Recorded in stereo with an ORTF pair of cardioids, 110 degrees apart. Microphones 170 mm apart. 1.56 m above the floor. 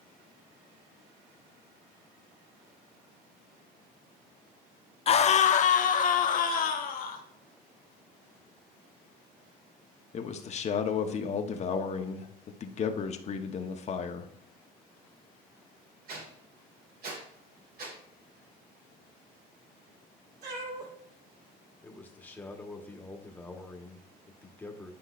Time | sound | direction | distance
5.1 | a scream | 35° left | 0.6 m
10.1 | a man speaking | 40° left | 0.9 m
16.1 | a whoosh | 60° right | 2.0 m
20.4 | a cat meowing | 70° right | 3 m
21.8 | a man speaking | 10° left | 1.3 m